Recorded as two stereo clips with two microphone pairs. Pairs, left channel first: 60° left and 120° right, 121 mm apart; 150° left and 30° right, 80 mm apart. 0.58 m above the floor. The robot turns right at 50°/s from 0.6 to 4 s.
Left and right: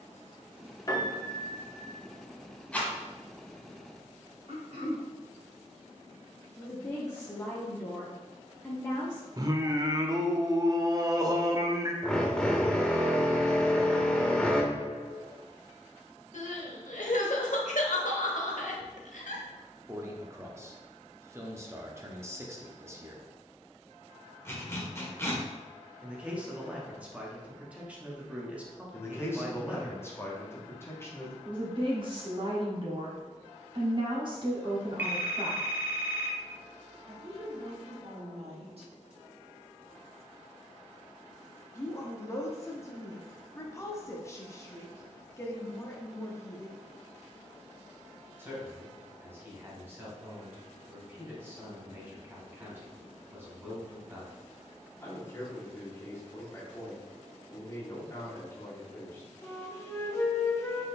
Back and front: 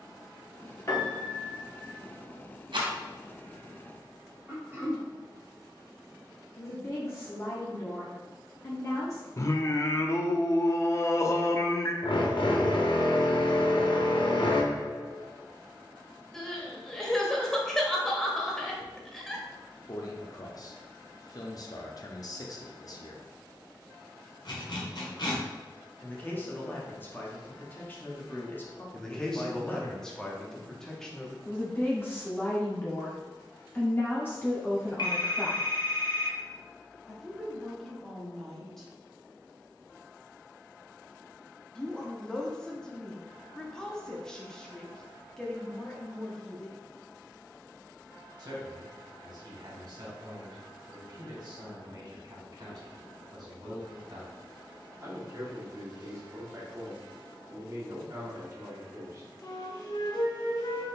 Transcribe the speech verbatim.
With a big sliding door, announced. Boarding the Cross, film star turning sixty this year. In the case of the latter, it's fighting the protection of the brood is complicated. In the case of the latter, it's fighting the protection of the. With a big sliding door, and now stood open on a crack. Have you been working all night? You are loathsome to me. Repulsive, she shrieked, getting more and more heated. Certainly, as he had himself ordered, the reputed son of Major Cavalcanti was a willful felon. I will carefully do the case point by point. We made no comment until I finished.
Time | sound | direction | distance
0.9 | a piano | 105° left | 1.0 m
2.7 | a rattle | 25° right | 1.3 m
4.5 | throat clearing | 95° right | 1.8 m
6.6 | a woman speaking | 115° left | 0.8 m
9.4 | singing | 175° right | 0.5 m
12.0 | a drill | 140° left | 0.7 m
16.3 | crying | 65° left | 0.8 m
19.9 | a man speaking | 170° left | 0.8 m
24.4 | a zipper | 125° left | 1.1 m
26.0 | a man speaking | 165° left | 0.9 m
28.9 | a man speaking | 75° left | 0.9 m
31.4 | a woman speaking | 155° right | 1.4 m
35.0 | a phone ringing | 160° left | 0.7 m
37.1 | a woman speaking | 120° right | 1.1 m
41.8 | a woman speaking | 75° left | 0.7 m
48.4 | a man speaking | 50° right | 1.7 m
55.0 | a man speaking | straight ahead | 1.6 m
59.4 | a flute | 125° left | 1.1 m